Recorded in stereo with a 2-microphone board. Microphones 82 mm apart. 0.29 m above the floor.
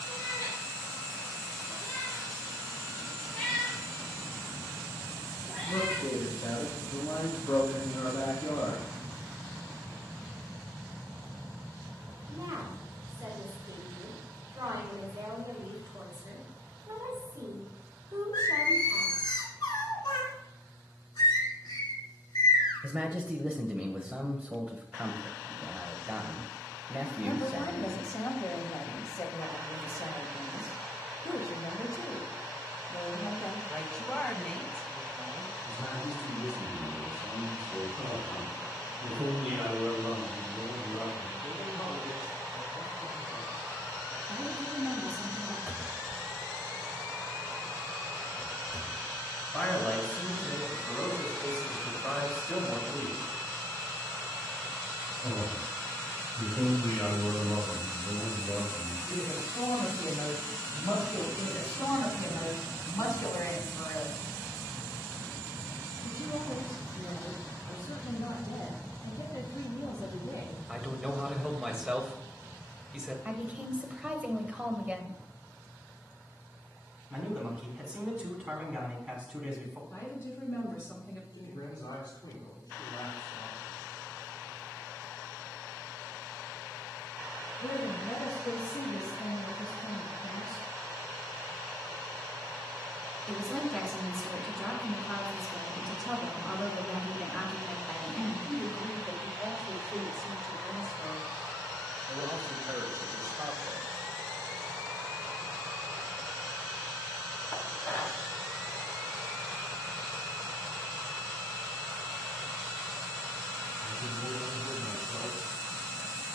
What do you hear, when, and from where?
0.1 s a cat meowing: 50° left (ahead or behind), 2 m; by 6.1 s 10° left (ahead or behind), 4.5 m
5.7 s a man speaking: 45° left (ahead or behind), 2.5 m
12.3 s a woman speaking: 40° right (ahead or behind), 4 m
18.3 s singing: 65° left (ahead or behind), 1.6 m
22.8 s a man speaking: 20° right (ahead or behind), 1.1 m
27.2 s a woman speaking: 40° left (ahead or behind), 1.7 m
33.7 s a woman speaking: 15° left (ahead or behind), 1.4 m
35.7 s a man speaking: 40° left (ahead or behind), 3 m
38.0 s a man speaking: 15° right (ahead or behind), 4.5 m
41.4 s a man speaking: 55° left (ahead or behind), 4 m
44.3 s a woman speaking: centre (ahead or behind), 2.5 m
45.7 s a cupboard door: 5° left (ahead or behind), 0.6 m
49.5 s a man speaking: 15° left (ahead or behind), 3 m
55.2 s a man speaking: 45° left (ahead or behind), 4 m
59.1 s a woman speaking: 55° left (ahead or behind), 2 m
61.4 s a woman speaking: 40° left (ahead or behind), 2.5 m
66.0 s a woman speaking: 65° left (ahead or behind), 3 m
70.7 s a man speaking: 10° right (ahead or behind), 1.2 m
73.2 s a woman speaking: 15° right (ahead or behind), 1.1 m
77.1 s a man speaking: 15° right (ahead or behind), 2.5 m
79.9 s a woman speaking: 35° left (ahead or behind), 3.5 m
81.3 s a man speaking: 65° left (ahead or behind), 4 m
87.6 s a woman speaking: 50° left (ahead or behind), 1.9 m
93.3 s a woman speaking: 5° left (ahead or behind), 3 m
98.5 s a woman speaking: 10° left (ahead or behind), 1.4 m
102.1 s a man speaking: 35° right (ahead or behind), 1.5 m
107.5 s dishes clattering: 35° left (ahead or behind), 1.0 m
113.8 s a man speaking: 55° left (ahead or behind), 2.5 m